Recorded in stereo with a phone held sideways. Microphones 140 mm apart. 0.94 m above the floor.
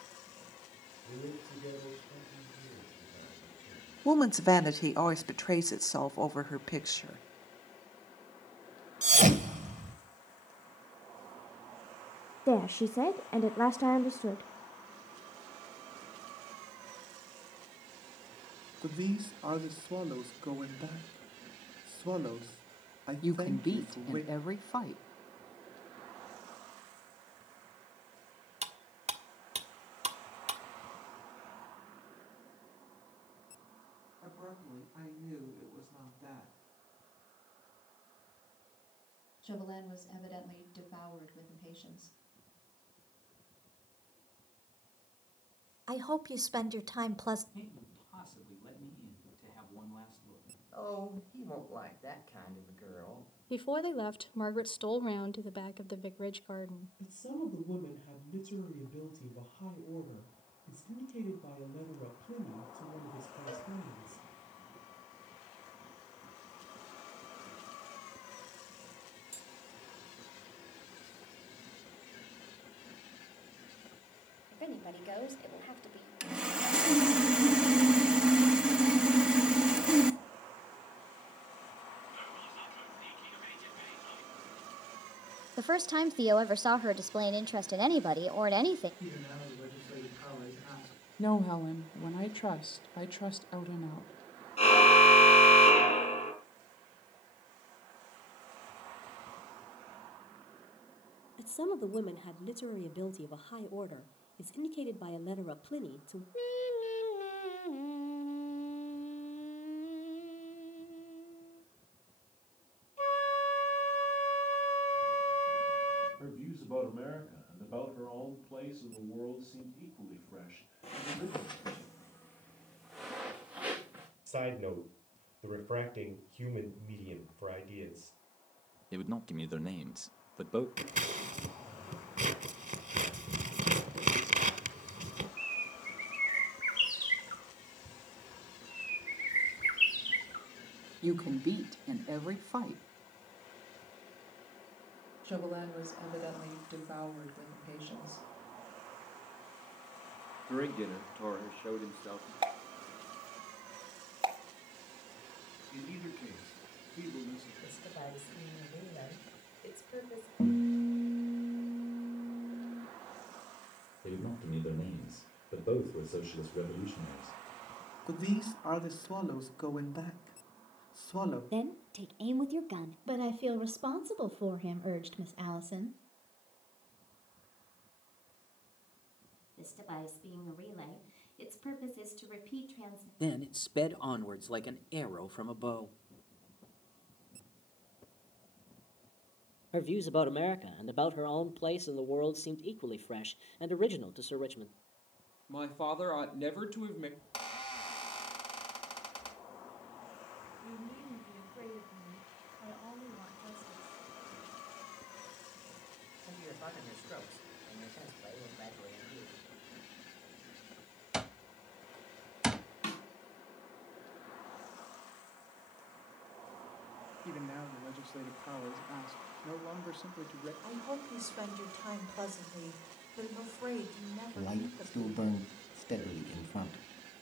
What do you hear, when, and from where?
1.1 s a man speaking: 75° left (ahead or behind), 6 m
4.0 s a woman speaking: 25° left (ahead or behind), 0.8 m
9.0 s a thud: 70° right (ahead or behind), 2 m
12.5 s a woman speaking: 20° left (ahead or behind), 0.6 m
18.8 s a man speaking: 35° right (ahead or behind), 1.5 m
23.2 s a woman speaking: 30° left (ahead or behind), 0.6 m
28.6 s cutlery clinking: 55° right (ahead or behind), 1.3 m
34.2 s a woman speaking: 20° right (ahead or behind), 6.5 m
39.4 s a woman speaking: 35° left (ahead or behind), 7.5 m
45.9 s a woman speaking: 30° right (ahead or behind), 0.9 m
47.5 s a man speaking: 35° left (ahead or behind), 7.5 m
50.7 s a woman speaking: 25° left (ahead or behind), 3.5 m
53.5 s a woman speaking: 40° left (ahead or behind), 0.7 m
57.0 s a woman speaking: 70° left (ahead or behind), 4.5 m
63.5 s a cowbell: 85° left, 4.5 m
69.3 s tapping: 50° left (ahead or behind), 3.5 m
74.5 s a woman speaking: 70° left (ahead or behind), 2 m
76.2 s sawing: 5° right (ahead or behind), 1.0 m
82.1 s whispering: 60° left (ahead or behind), 6 m
85.6 s a woman speaking: 30° right (ahead or behind), 0.5 m
89.0 s a man speaking: 15° right (ahead or behind), 9.5 m
91.2 s a woman speaking: 40° left (ahead or behind), 1.1 m
94.6 s a car horn: 50° left (ahead or behind), 6 m
101.4 s a woman speaking: 45° left (ahead or behind), 0.8 m
106.3 s singing: 65° left (ahead or behind), 0.8 m
113.0 s a flute: 60° left (ahead or behind), 7 m
116.2 s a man speaking: 5° left (ahead or behind), 4.5 m
120.8 s footsteps: 50° left (ahead or behind), 3 m; by 124.1 s 15° right (ahead or behind), 4.5 m
124.3 s a man speaking: 55° right (ahead or behind), 4 m
128.9 s a man speaking: 5° right (ahead or behind), 0.6 m
130.8 s scissors: 75° right (ahead or behind), 1.3 m
135.4 s a bird: 70° left (ahead or behind), 2.0 m
141.0 s a woman speaking: 25° right (ahead or behind), 1.4 m
145.2 s a woman speaking: 15° right (ahead or behind), 6 m
150.5 s a man speaking: 15° left (ahead or behind), 1.7 m
152.4 s a pop: 35° right (ahead or behind), 1.4 m
155.7 s a man speaking: centre (ahead or behind), 7 m
157.6 s a woman speaking: 80° left, 5.5 m
160.4 s a guitar: 55° left (ahead or behind), 2.5 m
164.0 s a man speaking: 80° left, 3 m
168.1 s a man speaking: 35° left (ahead or behind), 2.5 m
171.5 s a woman speaking: 50° right (ahead or behind), 0.9 m
173.1 s a woman speaking: 45° right (ahead or behind), 1.2 m
179.6 s a woman speaking: 45° left (ahead or behind), 8.5 m
183.2 s a man speaking: 35° left (ahead or behind), 0.8 m
189.7 s a man speaking: 50° left (ahead or behind), 0.6 m
195.5 s a woman speaking: 45° left (ahead or behind), 2 m
197.2 s a squeak: 40° left (ahead or behind), 2 m
200.6 s a woman speaking: 15° left (ahead or behind), 4 m
206.2 s a man speaking: 20° left (ahead or behind), 5 m
211.1 s an alarm clock: 5° right (ahead or behind), 0.5 m
212.8 s a snare drum: 60° left (ahead or behind), 6 m
217.2 s a man speaking: 5° right (ahead or behind), 2 m
220.6 s a woman speaking: 20° right (ahead or behind), 4 m
224.3 s a man speaking: 60° left (ahead or behind), 2 m